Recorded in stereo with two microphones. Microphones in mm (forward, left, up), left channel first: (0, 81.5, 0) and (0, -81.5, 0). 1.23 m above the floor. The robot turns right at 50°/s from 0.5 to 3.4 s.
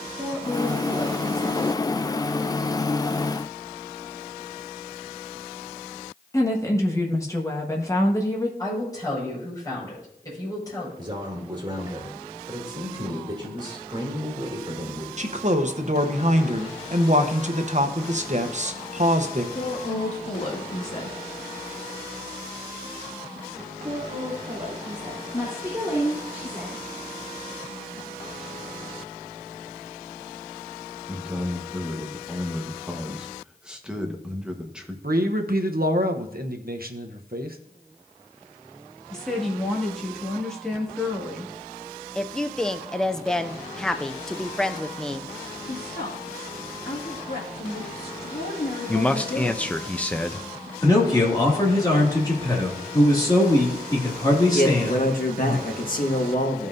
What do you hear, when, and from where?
0.2 s a woman speaking: straight ahead, 1.2 m; by 1.7 s 60° left, 1.2 m
6.3 s a woman speaking: 20° left (ahead or behind), 1.5 m
8.6 s a woman speaking: 25° left (ahead or behind), 5.5 m
11.0 s a man speaking: 30° right (ahead or behind), 2.5 m
15.2 s a man speaking: 45° right (ahead or behind), 0.8 m
19.6 s a woman speaking: 45° left (ahead or behind), 2.5 m
23.8 s a woman speaking: 35° right (ahead or behind), 3 m
25.3 s a woman speaking: 15° right (ahead or behind), 3.5 m
31.1 s a man speaking: 5° right (ahead or behind), 1.3 m
35.0 s a man speaking: 70° right (ahead or behind), 0.8 m
39.1 s a woman speaking: 5° left (ahead or behind), 2 m
42.1 s a woman speaking: 5° left (ahead or behind), 0.5 m
45.7 s a woman speaking: 75° left (ahead or behind), 2.5 m
48.9 s a man speaking: 10° left (ahead or behind), 0.5 m
50.8 s a man speaking: 25° left (ahead or behind), 2 m
54.5 s a man speaking: 60° left (ahead or behind), 1.4 m